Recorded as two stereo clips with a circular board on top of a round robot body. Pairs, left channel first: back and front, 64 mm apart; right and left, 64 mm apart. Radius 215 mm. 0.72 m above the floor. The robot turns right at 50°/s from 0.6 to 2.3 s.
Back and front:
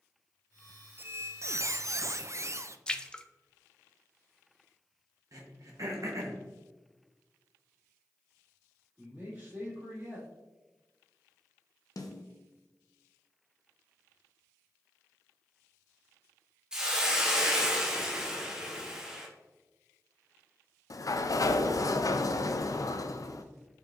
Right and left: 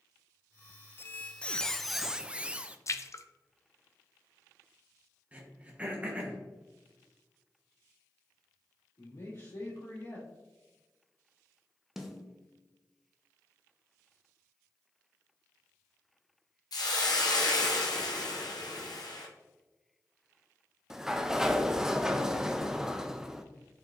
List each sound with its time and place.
1.0 s a squeak: 45° right, 0.5 m; by 2.8 s 20° left, 0.5 m
2.9 s a splash: 105° right, 0.6 m
5.3 s throat clearing: 20° left, 1.1 m
9.0 s a man speaking: 65° right, 2 m
12.0 s a snare drum: 175° left, 0.8 m
16.7 s a hiss: 80° right, 0.9 m
20.9 s a sliding door: 170° left, 0.5 m